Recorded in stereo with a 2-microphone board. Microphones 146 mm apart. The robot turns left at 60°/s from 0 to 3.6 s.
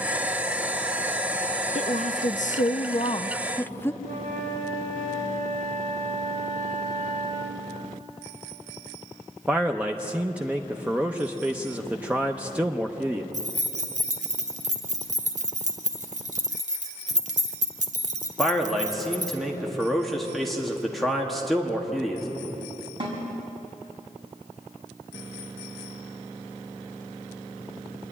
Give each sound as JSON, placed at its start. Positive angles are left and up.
{"t": 1.8, "sound": "a woman speaking", "azimuth_deg": 130, "distance_m": 0.6}
{"t": 4.0, "sound": "a flute", "side_deg": -50, "distance_m": 4.5}
{"t": 9.5, "sound": "a man speaking", "side_deg": -10, "distance_m": 0.7}
{"t": 13.3, "sound": "keys jangling", "side_deg": -55, "distance_m": 1.4}
{"t": 18.4, "sound": "a man speaking", "side_deg": 0, "distance_m": 1.7}
{"t": 23.0, "sound": "a snare drum", "side_deg": -35, "distance_m": 6.0}